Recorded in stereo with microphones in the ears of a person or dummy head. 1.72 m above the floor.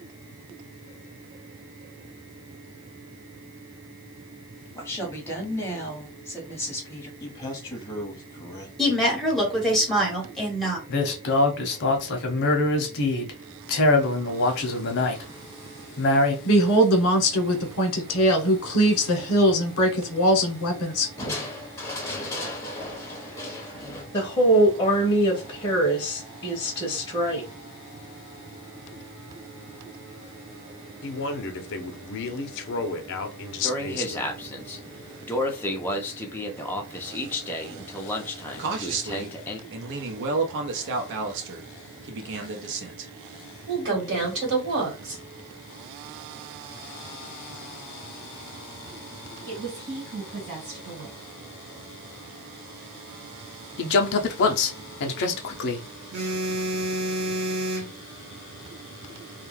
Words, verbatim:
"What shall be done now?" said Missus Peter. He pestered her with caress. He met her look with a smile and knocked. This dogged his thoughts like a murderous deed, terrible in the watches of the night. Marry, behold the monster with the pointed tail, who cleaves the hills and breaketh walls and weapons. The whole army of Paris is to strike. He wondered if they would really throw it out into space. During his absence, Dorothy was to be at the office each day until lunchtime. Cautiously, to and leaning well upon the stout baluster, he began the descent. We'll go down to the woods. It was he who possessed the whip. He jumped up at once and dressed quickly.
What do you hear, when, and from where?
4.8 s a woman speaking: 15° left (ahead or behind), 1.1 m
7.2 s a man speaking: 20° left (ahead or behind), 1.1 m
8.8 s a woman speaking: centre (ahead or behind), 1.1 m
10.9 s a man speaking: 50° left (ahead or behind), 0.8 m
16.4 s a woman speaking: 75° left (ahead or behind), 0.9 m
21.2 s crushing: 15° left (ahead or behind), 0.9 m
24.1 s a woman speaking: 15° left (ahead or behind), 0.7 m
31.0 s a man speaking: 65° left (ahead or behind), 0.7 m
33.6 s a man speaking: 10° left (ahead or behind), 0.6 m
38.6 s a man speaking: 65° right (ahead or behind), 0.8 m
43.7 s a woman speaking: 70° right (ahead or behind), 1.4 m
49.5 s a woman speaking: 65° right (ahead or behind), 1.6 m
53.8 s a man speaking: 60° left (ahead or behind), 0.6 m
56.1 s a phone buzzing: 55° right (ahead or behind), 0.9 m